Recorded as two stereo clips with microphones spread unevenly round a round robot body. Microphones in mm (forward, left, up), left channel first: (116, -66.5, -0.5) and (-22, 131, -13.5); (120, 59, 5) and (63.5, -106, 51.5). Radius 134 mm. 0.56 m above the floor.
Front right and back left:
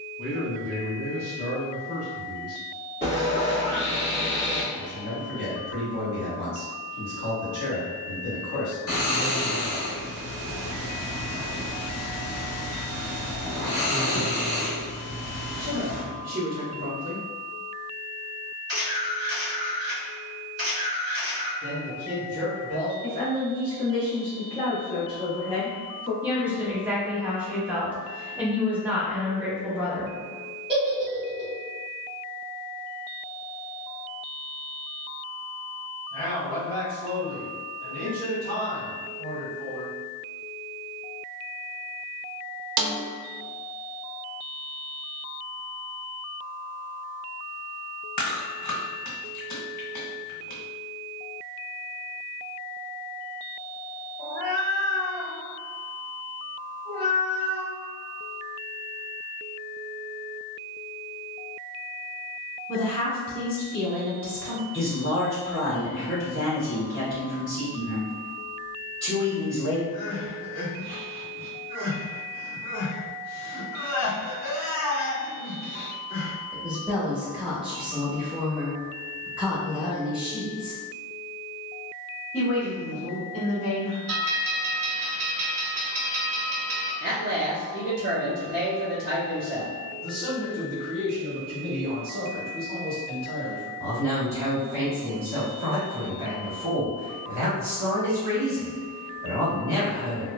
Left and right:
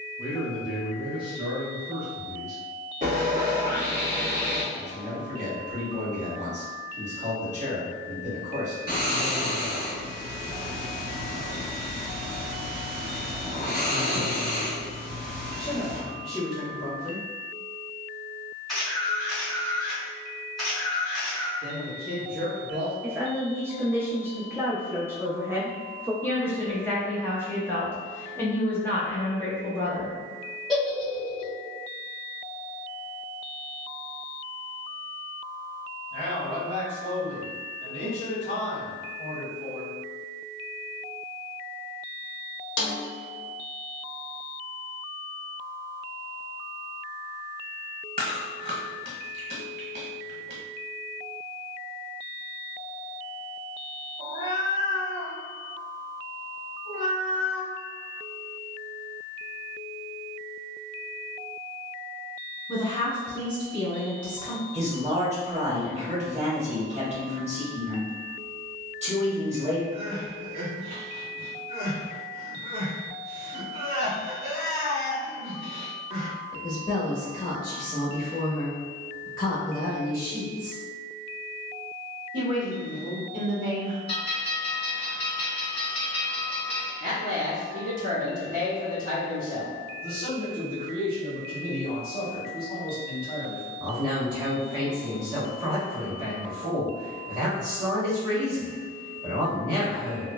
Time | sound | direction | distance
0.2 | a man speaking | 35° left | 0.9 m
3.0 | sawing | 90° right | 1.3 m
4.7 | a man speaking | 65° right | 1.7 m
8.9 | snoring | 75° right | 1.8 m
15.6 | a woman speaking | 125° left | 0.7 m
18.7 | a camera shutter | 135° left | 1.3 m
21.6 | a man speaking | 135° right | 1.6 m
23.0 | a woman speaking | 15° right | 0.6 m
26.2 | a woman speaking | 55° left | 0.9 m
30.7 | a giggle | 125° left | 1.2 m
36.1 | a man speaking | 130° right | 1.4 m
42.8 | a snare drum | 105° left | 0.6 m
48.2 | chewing | 75° right | 1.3 m
54.2 | a cat meowing | 140° right | 1.1 m
62.7 | a woman speaking | 10° left | 1.5 m
64.7 | a man speaking | 60° right | 1.5 m
69.9 | crying | 105° right | 1.6 m
76.5 | a woman speaking | 45° left | 0.8 m
82.3 | a woman speaking | 135° right | 1.4 m
84.1 | a bell | 115° left | 0.9 m
87.0 | a man speaking | 80° right | 1.4 m
90.0 | a man speaking | 140° right | 1.5 m
93.8 | a man speaking | 175° right | 1.1 m